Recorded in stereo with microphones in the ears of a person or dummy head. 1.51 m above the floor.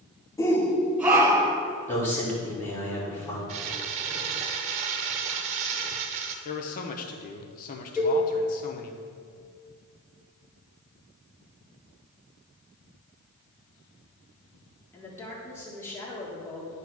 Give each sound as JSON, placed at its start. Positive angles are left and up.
{"t": 0.4, "sound": "a shout", "side_deg": 20, "distance_m": 0.8}
{"t": 1.9, "sound": "a man speaking", "side_deg": 10, "distance_m": 2.0}
{"t": 3.5, "sound": "crumpling", "side_deg": -40, "distance_m": 0.8}
{"t": 6.5, "sound": "a man speaking", "side_deg": 50, "distance_m": 1.0}
{"t": 8.0, "sound": "a cowbell", "side_deg": 0, "distance_m": 2.5}
{"t": 14.9, "sound": "a woman speaking", "side_deg": 15, "distance_m": 1.6}